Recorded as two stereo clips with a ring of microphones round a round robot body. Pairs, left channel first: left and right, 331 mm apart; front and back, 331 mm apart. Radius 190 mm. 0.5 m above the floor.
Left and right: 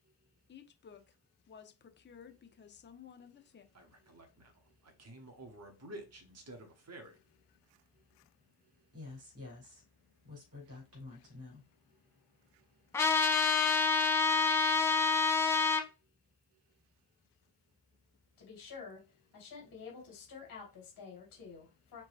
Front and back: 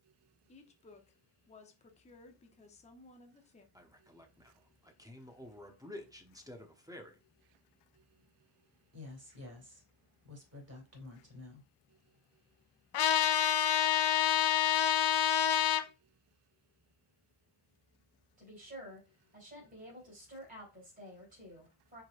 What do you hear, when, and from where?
0.5 s a woman speaking: 55° left, 0.9 m
3.8 s a man speaking: 105° right, 1.1 m
8.9 s a woman speaking: 140° right, 2.5 m
12.9 s a trumpet: 10° left, 0.6 m
18.4 s a woman speaking: 115° left, 3 m